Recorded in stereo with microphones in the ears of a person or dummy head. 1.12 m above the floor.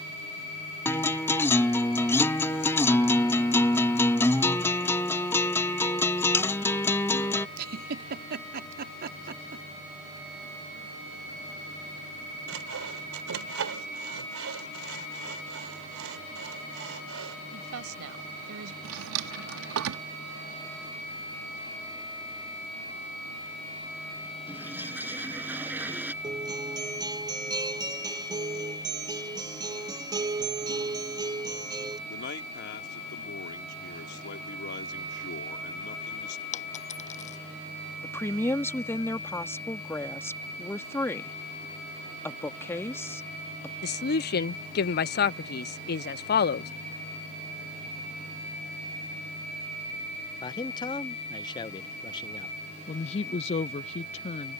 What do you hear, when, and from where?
0.8 s a guitar: 10° left (ahead or behind)
7.6 s a giggle: 50° right (ahead or behind)
12.5 s sawing: 70° right (ahead or behind)
17.5 s a woman speaking: 70° right (ahead or behind)
18.8 s a drawer: 70° right (ahead or behind)
24.5 s a toilet flushing: 10° right (ahead or behind)
26.2 s a guitar: 25° right (ahead or behind)
32.1 s a man speaking: 60° left (ahead or behind)
36.5 s a dropped coin: 40° left (ahead or behind)
38.0 s a woman speaking: 15° left (ahead or behind)
43.8 s a man speaking: 50° left (ahead or behind)
50.4 s a man speaking: 25° left (ahead or behind)
52.9 s a woman speaking: 30° left (ahead or behind)